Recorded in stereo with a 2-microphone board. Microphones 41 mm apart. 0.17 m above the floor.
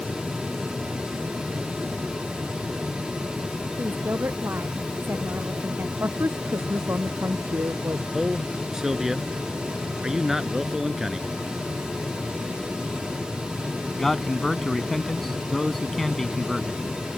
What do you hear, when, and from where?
3.8 s a woman speaking: 70° right (ahead or behind)
6.0 s a woman speaking: 75° right (ahead or behind)
8.2 s a man speaking: 10° right (ahead or behind)
14.0 s a man speaking: 5° left (ahead or behind)